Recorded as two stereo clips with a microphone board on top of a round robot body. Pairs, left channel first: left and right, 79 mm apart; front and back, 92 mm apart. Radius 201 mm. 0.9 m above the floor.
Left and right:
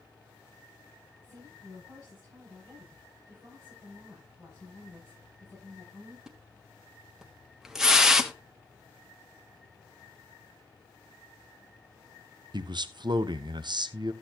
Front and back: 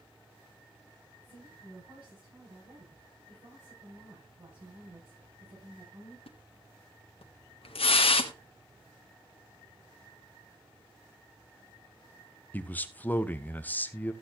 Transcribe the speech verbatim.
See, your horse is tired already. He falls asleep now, watching onwards. Does it mean that only... He was floating in a sea of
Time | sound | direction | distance
1.2 | a woman speaking | 175° right | 7 m
6.3 | a splash | 5° right | 1.3 m
12.5 | a man speaking | 70° right | 1.0 m